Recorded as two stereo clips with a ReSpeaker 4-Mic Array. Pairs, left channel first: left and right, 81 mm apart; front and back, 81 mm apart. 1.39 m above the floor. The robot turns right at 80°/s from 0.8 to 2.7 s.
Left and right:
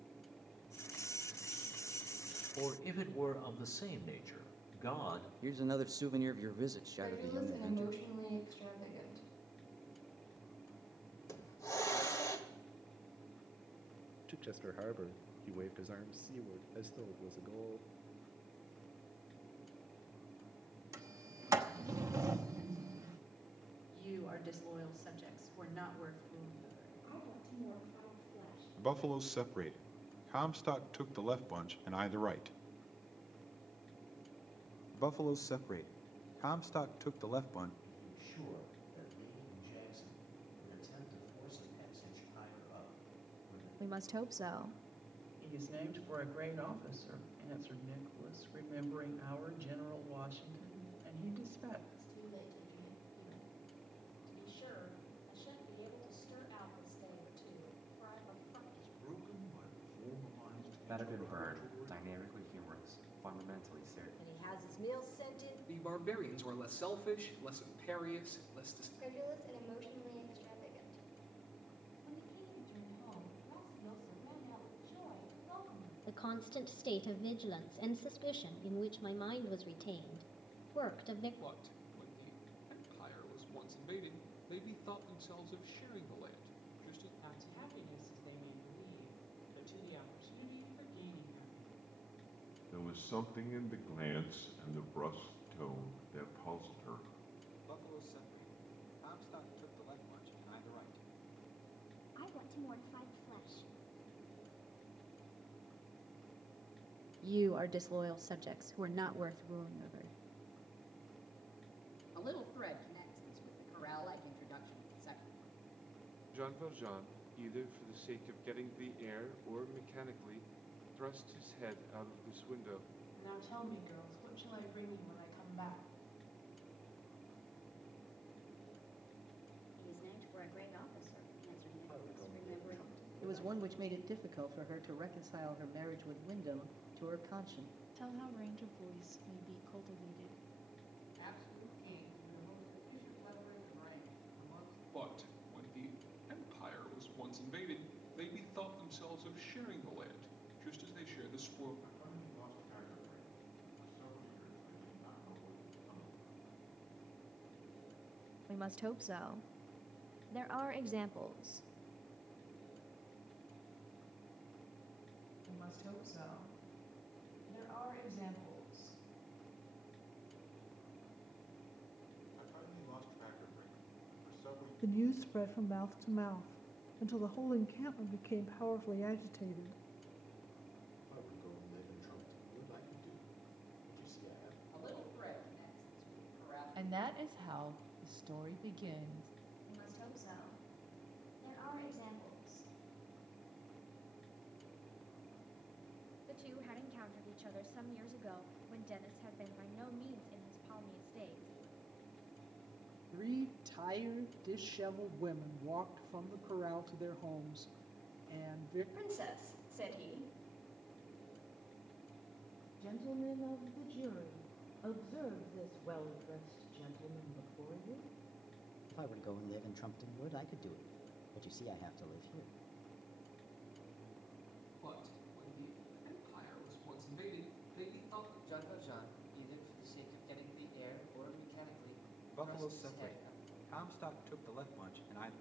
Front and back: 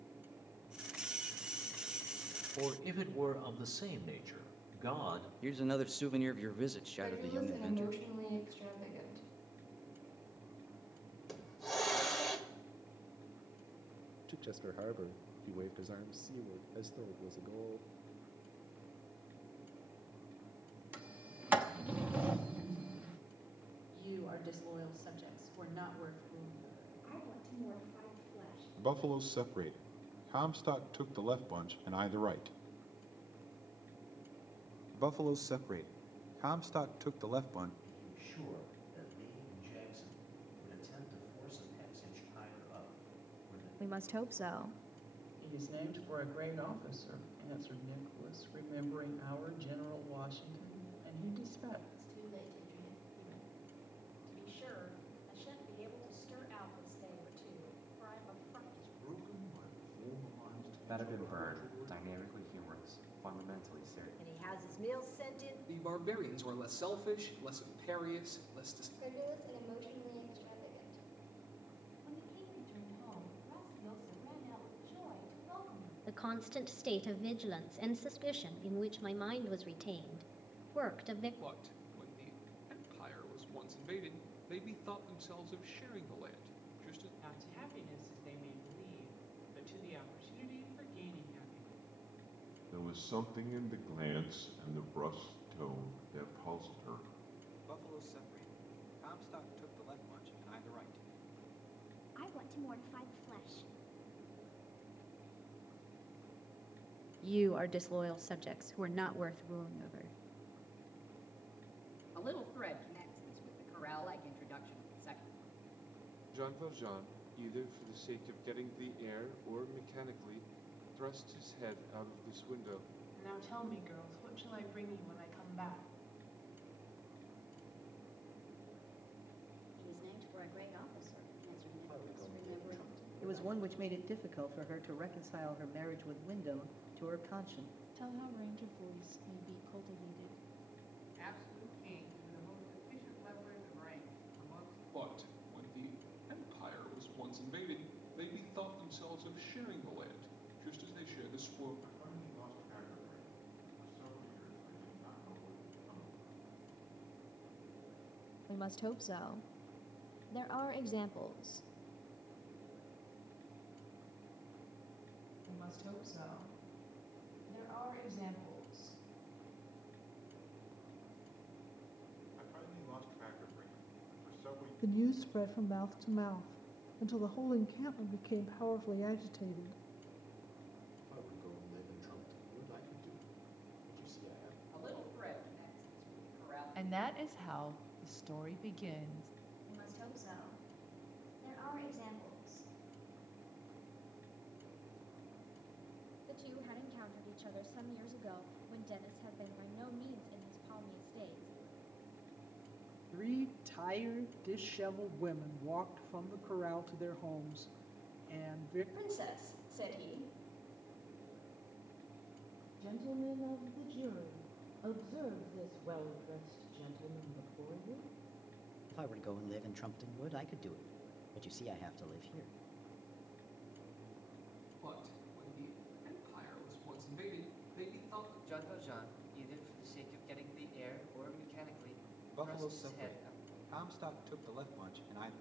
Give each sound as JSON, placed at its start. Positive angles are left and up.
{"t": 2.6, "sound": "a man speaking", "azimuth_deg": 130, "distance_m": 1.6}
{"t": 5.4, "sound": "a man speaking", "azimuth_deg": -95, "distance_m": 0.5}
{"t": 7.0, "sound": "a woman speaking", "azimuth_deg": 130, "distance_m": 8.5}
{"t": 11.3, "sound": "a hiss", "azimuth_deg": 90, "distance_m": 1.5}
{"t": 14.3, "sound": "a man speaking", "azimuth_deg": -160, "distance_m": 0.7}
{"t": 20.9, "sound": "a sliding door", "azimuth_deg": -120, "distance_m": 1.0}
{"t": 23.9, "sound": "a woman speaking", "azimuth_deg": 175, "distance_m": 5.5}
{"t": 27.0, "sound": "a woman speaking", "azimuth_deg": 90, "distance_m": 4.5}
{"t": 28.8, "sound": "a man speaking", "azimuth_deg": -175, "distance_m": 0.7}
{"t": 34.9, "sound": "a man speaking", "azimuth_deg": 135, "distance_m": 0.6}
{"t": 37.8, "sound": "a man speaking", "azimuth_deg": 120, "distance_m": 9.0}
{"t": 43.8, "sound": "a woman speaking", "azimuth_deg": -125, "distance_m": 0.7}
{"t": 45.4, "sound": "a woman speaking", "azimuth_deg": -150, "distance_m": 2.5}
{"t": 51.9, "sound": "a woman speaking", "azimuth_deg": 130, "distance_m": 7.5}
{"t": 54.3, "sound": "a woman speaking", "azimuth_deg": 110, "distance_m": 7.0}
{"t": 58.7, "sound": "a man speaking", "azimuth_deg": -175, "distance_m": 4.0}
{"t": 60.9, "sound": "a man speaking", "azimuth_deg": -140, "distance_m": 2.0}
{"t": 64.2, "sound": "a woman speaking", "azimuth_deg": 75, "distance_m": 1.9}
{"t": 65.7, "sound": "a man speaking", "azimuth_deg": 160, "distance_m": 2.5}
{"t": 69.0, "sound": "a woman speaking", "azimuth_deg": 175, "distance_m": 6.0}
{"t": 72.0, "sound": "a woman speaking", "azimuth_deg": 130, "distance_m": 7.5}
{"t": 76.1, "sound": "a woman speaking", "azimuth_deg": 100, "distance_m": 1.1}
{"t": 81.4, "sound": "a man speaking", "azimuth_deg": 100, "distance_m": 1.4}
{"t": 87.2, "sound": "a woman speaking", "azimuth_deg": 105, "distance_m": 5.0}
{"t": 92.7, "sound": "a man speaking", "azimuth_deg": 155, "distance_m": 1.3}
{"t": 97.6, "sound": "a man speaking", "azimuth_deg": 90, "distance_m": 2.0}
{"t": 102.2, "sound": "a woman speaking", "azimuth_deg": 80, "distance_m": 1.5}
{"t": 107.2, "sound": "a woman speaking", "azimuth_deg": -100, "distance_m": 0.5}
{"t": 112.2, "sound": "a woman speaking", "azimuth_deg": 70, "distance_m": 2.0}
{"t": 116.3, "sound": "a man speaking", "azimuth_deg": -160, "distance_m": 0.9}
{"t": 123.1, "sound": "a woman speaking", "azimuth_deg": 95, "distance_m": 4.5}
{"t": 129.8, "sound": "a woman speaking", "azimuth_deg": 150, "distance_m": 2.5}
{"t": 131.8, "sound": "a man speaking", "azimuth_deg": 160, "distance_m": 4.5}
{"t": 133.2, "sound": "a man speaking", "azimuth_deg": -125, "distance_m": 0.9}
{"t": 137.9, "sound": "a woman speaking", "azimuth_deg": -175, "distance_m": 1.4}
{"t": 141.2, "sound": "a man speaking", "azimuth_deg": 105, "distance_m": 9.5}
{"t": 144.9, "sound": "a man speaking", "azimuth_deg": 175, "distance_m": 3.0}
{"t": 151.8, "sound": "a man speaking", "azimuth_deg": 135, "distance_m": 7.0}
{"t": 158.5, "sound": "a woman speaking", "azimuth_deg": -15, "distance_m": 0.6}
{"t": 165.5, "sound": "a woman speaking", "azimuth_deg": 155, "distance_m": 8.0}
{"t": 172.4, "sound": "a man speaking", "azimuth_deg": 110, "distance_m": 5.0}
{"t": 174.8, "sound": "a woman speaking", "azimuth_deg": 35, "distance_m": 0.7}
{"t": 181.0, "sound": "a man speaking", "azimuth_deg": 140, "distance_m": 4.0}
{"t": 184.7, "sound": "a woman speaking", "azimuth_deg": 125, "distance_m": 8.5}
{"t": 186.8, "sound": "a woman speaking", "azimuth_deg": -95, "distance_m": 1.1}
{"t": 189.7, "sound": "a woman speaking", "azimuth_deg": 130, "distance_m": 9.0}
{"t": 196.3, "sound": "a woman speaking", "azimuth_deg": -165, "distance_m": 1.2}
{"t": 203.1, "sound": "a woman speaking", "azimuth_deg": -115, "distance_m": 0.9}
{"t": 208.9, "sound": "a woman speaking", "azimuth_deg": -160, "distance_m": 3.5}
{"t": 212.8, "sound": "a woman speaking", "azimuth_deg": 160, "distance_m": 1.7}
{"t": 218.9, "sound": "a man speaking", "azimuth_deg": 85, "distance_m": 0.7}
{"t": 224.8, "sound": "a man speaking", "azimuth_deg": 130, "distance_m": 9.5}
{"t": 228.5, "sound": "a man speaking", "azimuth_deg": 90, "distance_m": 3.5}
{"t": 232.3, "sound": "a man speaking", "azimuth_deg": 155, "distance_m": 1.5}